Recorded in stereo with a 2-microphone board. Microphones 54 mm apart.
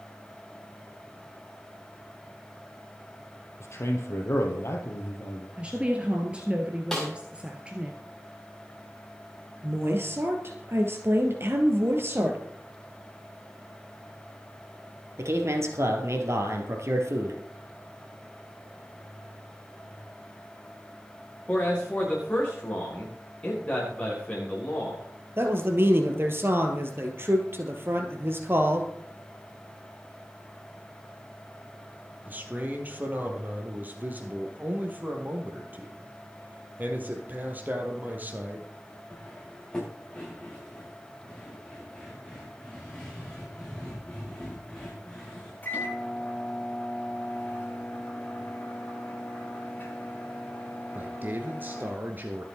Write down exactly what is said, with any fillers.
I've trained for it early. I believe I... I shall be at home to know that he release this afternoon. Noisart? I exclaimed, and Voisart. The Caveman's Club made law and procured food. For as for the first wrong, it doth but offend the law. That was the meaning of their song as they trooped to the front at his call. The strange phenomenon was visible only for a moment or two, and as it passed out of my sight, David Starr Jordan.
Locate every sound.
3.6 s a man speaking: 55° left (ahead or behind), 3 m
5.6 s a woman speaking: 20° right (ahead or behind), 1.5 m
6.9 s a snare drum: 5° left (ahead or behind), 5 m
9.6 s a woman speaking: 45° right (ahead or behind), 2.5 m
15.2 s a man speaking: 55° right (ahead or behind), 3 m
21.5 s a man speaking: 20° left (ahead or behind), 8 m
25.4 s a man speaking: 45° right (ahead or behind), 2.5 m
32.3 s a man speaking: 35° right (ahead or behind), 2.5 m
39.1 s cutlery clinking: 15° left (ahead or behind), 6 m
45.6 s a microwave: 30° left (ahead or behind), 9.5 m
51.0 s a man speaking: 35° right (ahead or behind), 1.4 m